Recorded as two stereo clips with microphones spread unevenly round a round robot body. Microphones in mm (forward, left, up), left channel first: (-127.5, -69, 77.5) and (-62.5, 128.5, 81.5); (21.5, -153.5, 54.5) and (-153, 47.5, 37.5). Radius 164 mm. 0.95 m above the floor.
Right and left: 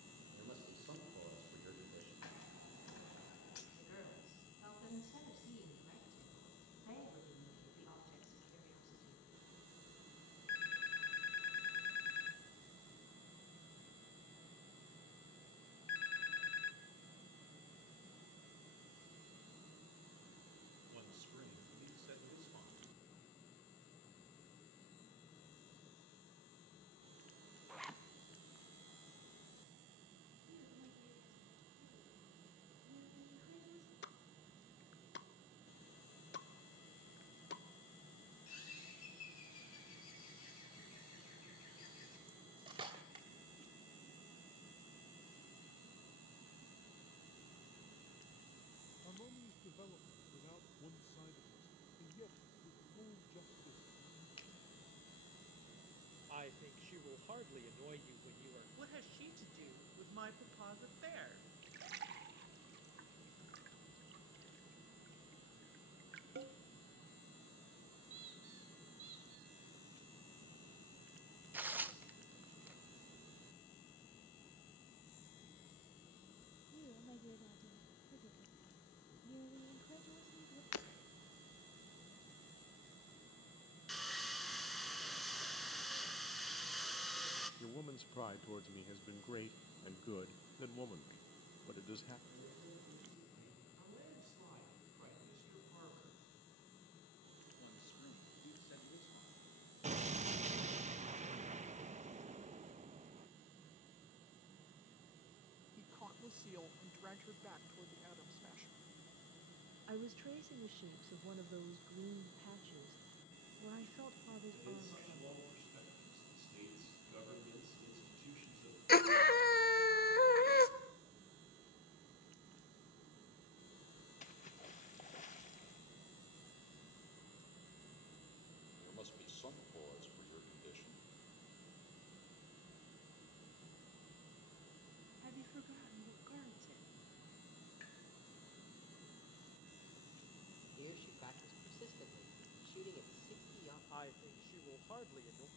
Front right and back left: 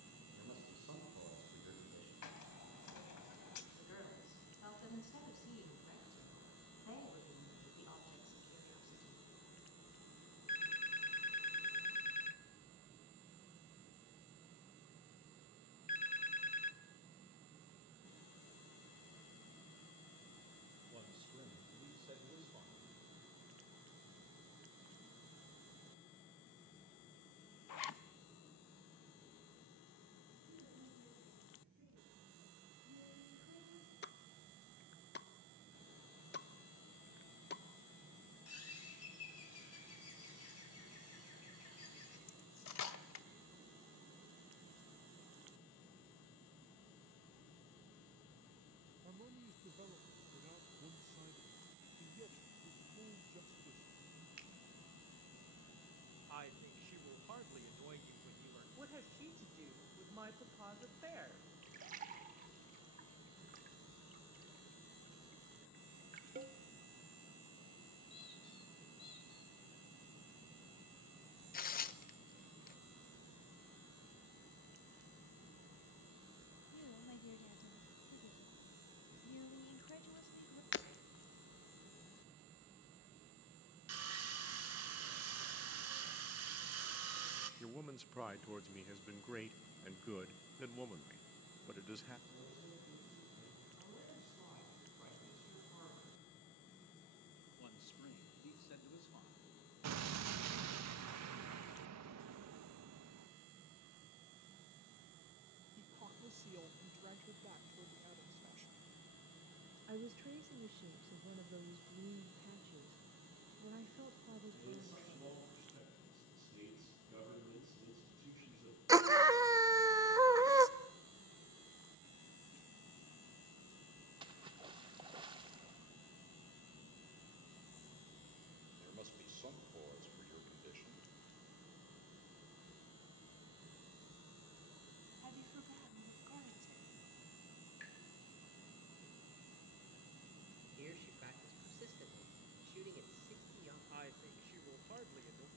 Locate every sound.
0.3 s a man speaking: 80° left, 3.5 m
2.2 s a hiss: 65° right, 3 m
3.7 s a woman speaking: 80° right, 7 m
10.5 s a phone ringing: 115° right, 1.0 m
20.9 s a man speaking: 55° left, 3.5 m
27.7 s a zipper: 20° right, 0.7 m
30.4 s a woman speaking: 75° left, 9 m
34.0 s a pop: 100° right, 1.0 m
38.5 s a bird: 85° right, 8 m
42.3 s cutlery clinking: 5° right, 1.1 m
49.0 s a man speaking: 170° right, 0.7 m
54.4 s a finger snap: 175° right, 3 m
56.3 s a woman speaking: 130° left, 1.1 m
58.8 s a woman speaking: 50° left, 1.5 m
61.6 s a splash: 70° left, 0.7 m
68.1 s a squeak: 25° left, 2.5 m
71.5 s tearing paper: 5° right, 0.9 m
76.7 s a woman speaking: 35° right, 1.2 m
80.7 s breaking glass: 90° right, 0.8 m
83.9 s sawing: 160° left, 2.5 m
87.6 s a man speaking: 145° right, 0.7 m
92.3 s a man speaking: 20° left, 9 m
93.8 s a man speaking: 40° left, 9 m
97.6 s a man speaking: 75° right, 2 m
99.8 s an explosion: 130° left, 1.2 m
105.8 s a woman speaking: 155° left, 0.9 m
109.9 s a woman speaking: 75° left, 1.0 m
114.5 s a man speaking: 50° left, 10 m
118.9 s a scream: 155° right, 1.7 m
124.2 s a splash: 155° right, 0.7 m
128.8 s a man speaking: 170° right, 5 m
135.2 s a woman speaking: 110° left, 2.5 m
137.8 s tapping: 100° right, 2.5 m
140.8 s a man speaking: 175° right, 4 m
143.9 s a woman speaking: straight behind, 1.8 m